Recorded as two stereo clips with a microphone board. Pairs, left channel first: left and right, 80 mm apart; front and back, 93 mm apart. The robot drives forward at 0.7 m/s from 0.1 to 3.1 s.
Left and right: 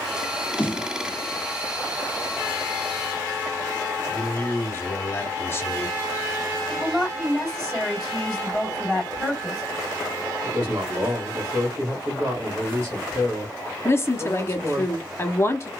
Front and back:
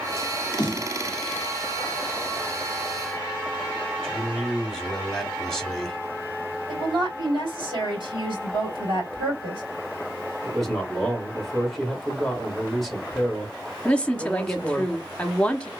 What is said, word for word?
Use relentlessly. It will not be necessary to use the boat for that purpose. It was not long before she had forgotten her recent peril. Listen till I get through. I want to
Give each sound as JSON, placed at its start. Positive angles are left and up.
{"t": 0.6, "sound": "a snare drum", "azimuth_deg": -20, "distance_m": 1.3}
{"t": 4.0, "sound": "a man speaking", "azimuth_deg": 80, "distance_m": 0.9}
{"t": 6.7, "sound": "a woman speaking", "azimuth_deg": -175, "distance_m": 3.0}
{"t": 10.4, "sound": "a man speaking", "azimuth_deg": -90, "distance_m": 1.3}
{"t": 13.8, "sound": "a woman speaking", "azimuth_deg": 65, "distance_m": 0.7}